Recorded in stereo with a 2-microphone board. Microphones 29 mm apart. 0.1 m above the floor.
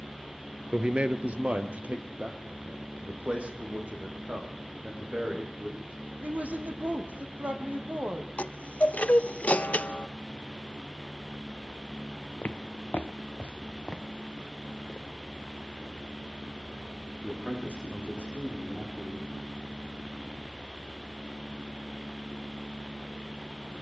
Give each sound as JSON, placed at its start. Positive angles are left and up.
{"t": 0.7, "sound": "a man speaking", "side_deg": -40, "distance_m": 1.5}
{"t": 6.2, "sound": "a woman speaking", "side_deg": -75, "distance_m": 4.0}
{"t": 8.4, "sound": "a chime", "side_deg": 60, "distance_m": 0.6}
{"t": 12.4, "sound": "footsteps", "side_deg": 70, "distance_m": 0.6}
{"t": 17.2, "sound": "a man speaking", "side_deg": -35, "distance_m": 8.5}